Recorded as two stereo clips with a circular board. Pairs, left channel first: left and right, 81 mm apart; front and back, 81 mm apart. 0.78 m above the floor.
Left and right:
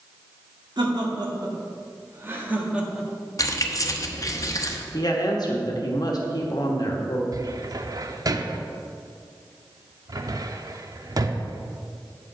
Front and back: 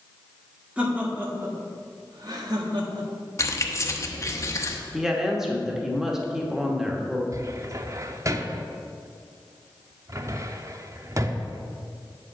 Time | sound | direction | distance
0.8 | laughter | 105° right | 1.8 m
3.4 | keys jangling | 50° left | 0.8 m
4.9 | a woman speaking | 95° left | 1.2 m
7.3 | a cupboard door | 130° right | 0.5 m